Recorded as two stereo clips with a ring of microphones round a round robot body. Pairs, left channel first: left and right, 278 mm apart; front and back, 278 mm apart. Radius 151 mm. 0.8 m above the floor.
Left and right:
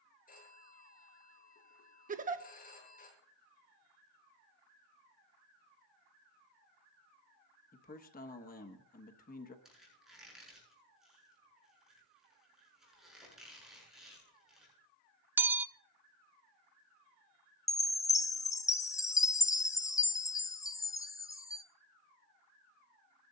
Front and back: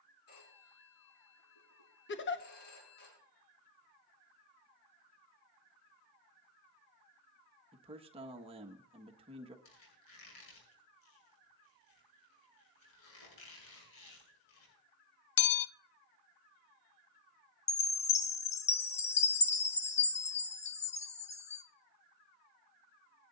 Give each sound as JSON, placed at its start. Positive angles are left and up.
{"t": 0.3, "sound": "a phone ringing", "azimuth_deg": 30, "distance_m": 7.5}
{"t": 2.1, "sound": "a giggle", "azimuth_deg": -35, "distance_m": 1.2}
{"t": 7.7, "sound": "a man speaking", "azimuth_deg": 125, "distance_m": 1.1}
{"t": 9.7, "sound": "a squeak", "azimuth_deg": 0, "distance_m": 8.0}
{"t": 15.4, "sound": "a bell", "azimuth_deg": -5, "distance_m": 0.6}
{"t": 17.7, "sound": "a chime", "azimuth_deg": 30, "distance_m": 0.7}